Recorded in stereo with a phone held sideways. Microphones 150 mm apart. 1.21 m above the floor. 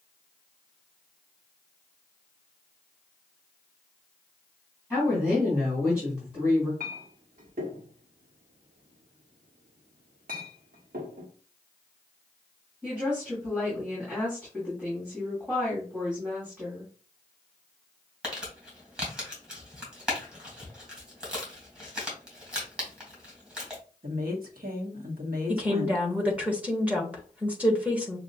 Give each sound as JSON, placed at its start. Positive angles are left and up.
{"t": 4.9, "sound": "a woman speaking", "side_deg": -5, "distance_m": 2.5}
{"t": 6.8, "sound": "a clink", "side_deg": -70, "distance_m": 1.4}
{"t": 12.8, "sound": "a woman speaking", "side_deg": -10, "distance_m": 2.5}
{"t": 18.2, "sound": "crumpling", "side_deg": -5, "distance_m": 2.5}
{"t": 24.0, "sound": "a woman speaking", "side_deg": -75, "distance_m": 1.4}
{"t": 25.5, "sound": "a woman speaking", "side_deg": -10, "distance_m": 1.4}